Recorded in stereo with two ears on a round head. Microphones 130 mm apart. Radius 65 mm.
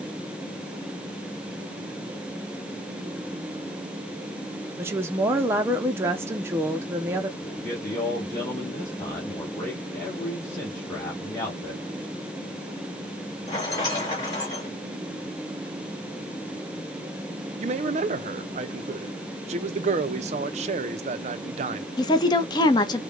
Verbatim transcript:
But she was more elaborately dressed and jeweled than the other. Yet the old gentleman this time wore break every cinch strap in the outfit. You may remember her, I concluded. She was the girl we saw at Sherry's that night we dined. He says you don't care much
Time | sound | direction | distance
4.8 | a woman speaking | 15° right (ahead or behind) | 0.5 m
7.4 | a man speaking | 20° left (ahead or behind) | 1.5 m
13.5 | a rattle | 25° left (ahead or behind) | 2.5 m
17.6 | a man speaking | 50° right (ahead or behind) | 0.6 m
22.0 | a woman speaking | 30° left (ahead or behind) | 0.7 m